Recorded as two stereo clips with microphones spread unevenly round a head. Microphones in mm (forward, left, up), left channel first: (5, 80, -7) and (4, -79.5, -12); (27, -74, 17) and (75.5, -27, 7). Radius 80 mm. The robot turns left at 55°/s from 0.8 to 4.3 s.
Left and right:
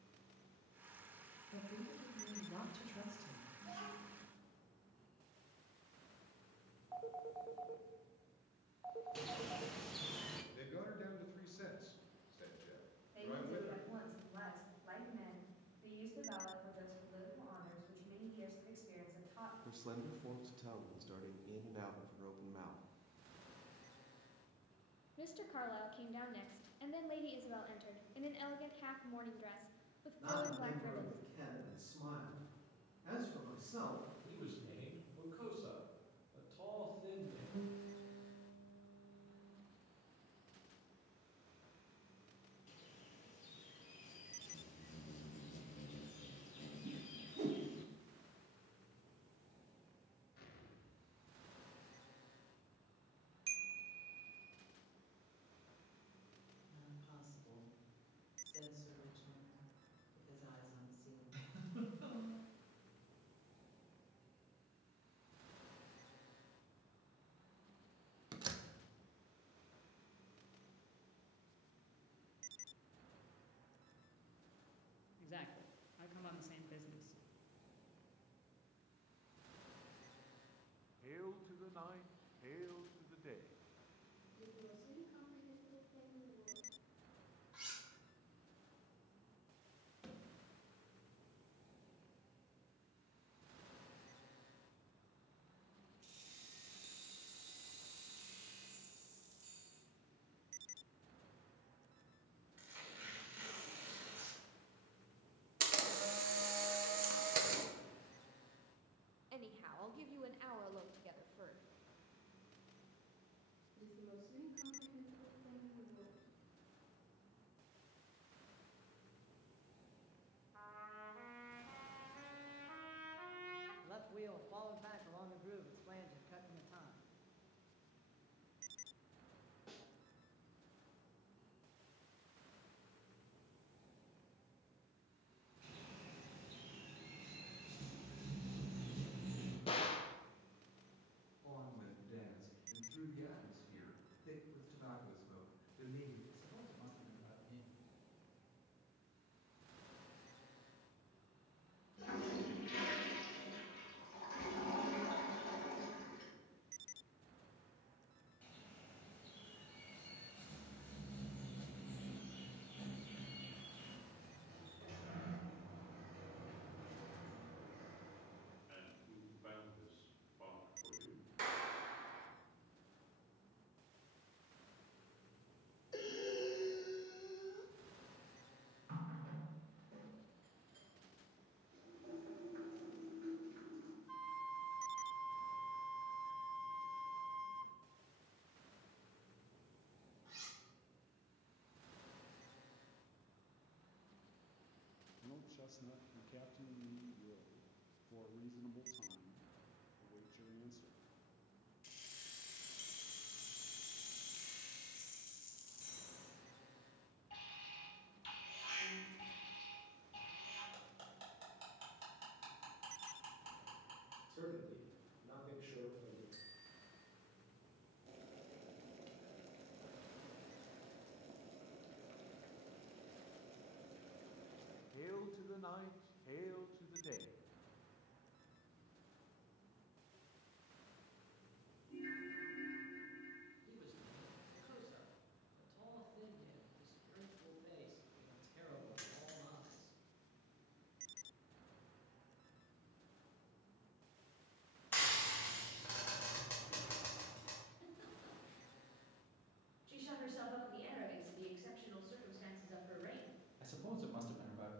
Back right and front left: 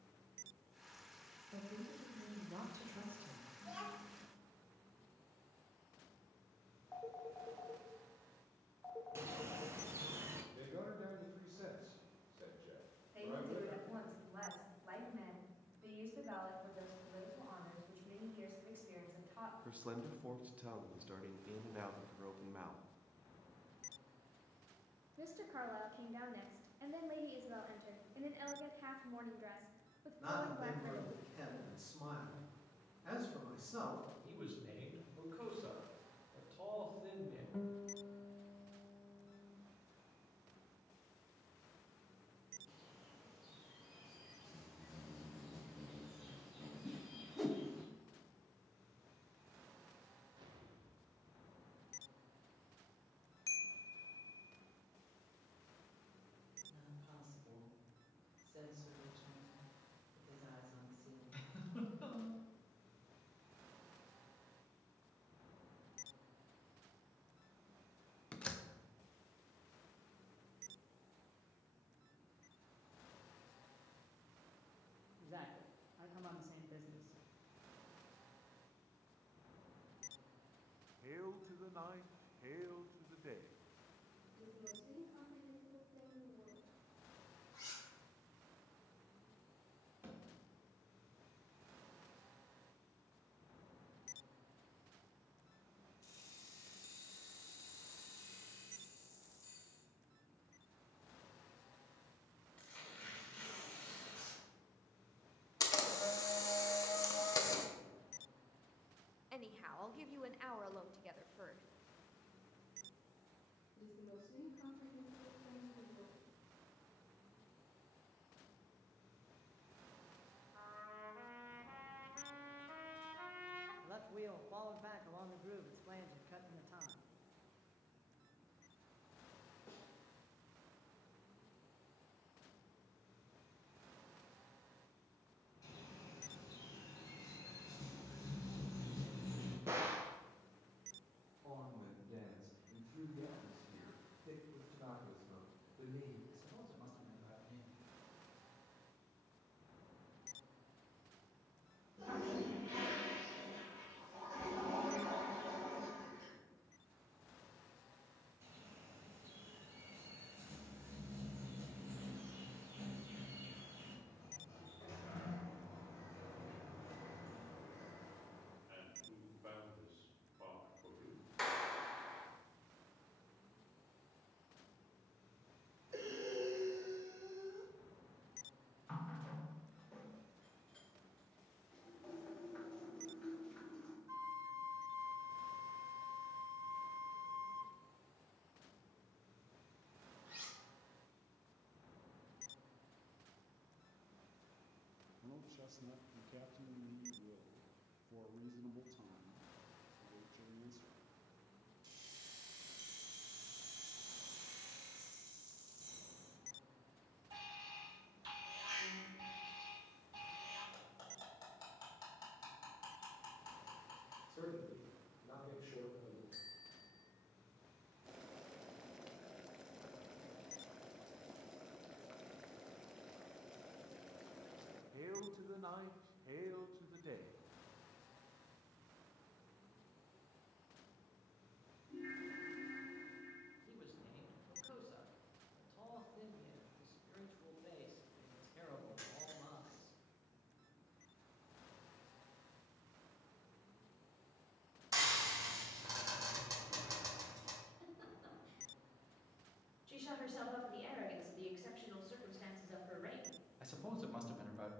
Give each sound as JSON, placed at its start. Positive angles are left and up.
{"t": 1.5, "sound": "a woman speaking", "azimuth_deg": 75, "distance_m": 1.7}
{"t": 3.6, "sound": "a child speaking", "azimuth_deg": -15, "distance_m": 2.0}
{"t": 6.9, "sound": "a phone ringing", "azimuth_deg": -165, "distance_m": 0.7}
{"t": 9.2, "sound": "a bird", "azimuth_deg": 5, "distance_m": 0.9}
{"t": 10.5, "sound": "a man speaking", "azimuth_deg": 115, "distance_m": 1.6}
{"t": 13.1, "sound": "a woman speaking", "azimuth_deg": -15, "distance_m": 4.0}
{"t": 19.6, "sound": "a man speaking", "azimuth_deg": -30, "distance_m": 0.8}
{"t": 25.2, "sound": "a woman speaking", "azimuth_deg": 75, "distance_m": 0.7}
{"t": 30.2, "sound": "a man speaking", "azimuth_deg": -30, "distance_m": 3.0}
{"t": 34.2, "sound": "a man speaking", "azimuth_deg": -20, "distance_m": 4.0}
{"t": 37.5, "sound": "a guitar", "azimuth_deg": -60, "distance_m": 0.6}
{"t": 42.7, "sound": "a bird", "azimuth_deg": 135, "distance_m": 1.0}
{"t": 46.8, "sound": "a whoosh", "azimuth_deg": -50, "distance_m": 0.9}
{"t": 50.4, "sound": "an explosion", "azimuth_deg": 65, "distance_m": 0.8}
{"t": 53.5, "sound": "a chime", "azimuth_deg": -135, "distance_m": 0.7}
{"t": 56.7, "sound": "a woman speaking", "azimuth_deg": 40, "distance_m": 4.0}
{"t": 61.3, "sound": "a giggle", "azimuth_deg": -70, "distance_m": 2.0}
{"t": 68.3, "sound": "a door slam", "azimuth_deg": -115, "distance_m": 0.6}
{"t": 75.2, "sound": "a woman speaking", "azimuth_deg": 105, "distance_m": 0.7}
{"t": 81.0, "sound": "a man speaking", "azimuth_deg": -10, "distance_m": 0.5}
{"t": 84.3, "sound": "a woman speaking", "azimuth_deg": 25, "distance_m": 2.0}
{"t": 87.5, "sound": "cutlery clinking", "azimuth_deg": -175, "distance_m": 1.9}
{"t": 90.0, "sound": "a thud", "azimuth_deg": 0, "distance_m": 1.5}
{"t": 96.0, "sound": "keys jangling", "azimuth_deg": -130, "distance_m": 1.7}
{"t": 102.6, "sound": "tearing paper", "azimuth_deg": -155, "distance_m": 1.6}
{"t": 105.6, "sound": "a camera shutter", "azimuth_deg": -120, "distance_m": 1.1}
{"t": 109.3, "sound": "a woman speaking", "azimuth_deg": -50, "distance_m": 0.6}
{"t": 113.8, "sound": "a woman speaking", "azimuth_deg": -145, "distance_m": 1.2}
{"t": 120.5, "sound": "a trumpet", "azimuth_deg": -10, "distance_m": 1.3}
{"t": 123.8, "sound": "a man speaking", "azimuth_deg": -15, "distance_m": 0.6}
{"t": 129.7, "sound": "a snare drum", "azimuth_deg": 175, "distance_m": 0.9}
{"t": 135.6, "sound": "a bird", "azimuth_deg": -125, "distance_m": 3.5}
{"t": 139.7, "sound": "a gunshot", "azimuth_deg": 95, "distance_m": 0.7}
{"t": 141.4, "sound": "a woman speaking", "azimuth_deg": 90, "distance_m": 1.7}
{"t": 146.3, "sound": "a man speaking", "azimuth_deg": 35, "distance_m": 4.0}
{"t": 152.0, "sound": "a toilet flushing", "azimuth_deg": 110, "distance_m": 1.7}
{"t": 158.4, "sound": "a bird", "azimuth_deg": 25, "distance_m": 1.7}
{"t": 164.1, "sound": "a sliding door", "azimuth_deg": -110, "distance_m": 3.0}
{"t": 168.7, "sound": "a man speaking", "azimuth_deg": -5, "distance_m": 3.0}
{"t": 171.4, "sound": "a clap", "azimuth_deg": -50, "distance_m": 2.0}
{"t": 175.9, "sound": "breathing", "azimuth_deg": 55, "distance_m": 0.8}
{"t": 178.9, "sound": "a running tap", "azimuth_deg": -65, "distance_m": 1.4}
{"t": 184.1, "sound": "a flute", "azimuth_deg": -5, "distance_m": 0.8}
{"t": 190.2, "sound": "cutlery clinking", "azimuth_deg": -20, "distance_m": 2.0}
{"t": 195.2, "sound": "a man speaking", "azimuth_deg": 25, "distance_m": 0.6}
{"t": 201.8, "sound": "keys jangling", "azimuth_deg": 75, "distance_m": 1.1}
{"t": 207.3, "sound": "an alarm", "azimuth_deg": 35, "distance_m": 3.5}
{"t": 210.7, "sound": "cutlery clinking", "azimuth_deg": -145, "distance_m": 3.5}
{"t": 214.3, "sound": "a man speaking", "azimuth_deg": -125, "distance_m": 3.0}
{"t": 216.3, "sound": "a bell", "azimuth_deg": -15, "distance_m": 4.0}
{"t": 218.1, "sound": "boiling", "azimuth_deg": -40, "distance_m": 0.9}
{"t": 224.9, "sound": "a man speaking", "azimuth_deg": 25, "distance_m": 0.6}
{"t": 231.9, "sound": "a ringtone", "azimuth_deg": 145, "distance_m": 1.7}
{"t": 233.6, "sound": "a man speaking", "azimuth_deg": -70, "distance_m": 2.0}
{"t": 239.0, "sound": "a dropped coin", "azimuth_deg": 165, "distance_m": 2.5}
{"t": 244.9, "sound": "frying", "azimuth_deg": 15, "distance_m": 2.5}
{"t": 247.7, "sound": "a giggle", "azimuth_deg": 30, "distance_m": 4.0}
{"t": 249.9, "sound": "a woman speaking", "azimuth_deg": -55, "distance_m": 2.5}
{"t": 253.6, "sound": "a man speaking", "azimuth_deg": -35, "distance_m": 2.0}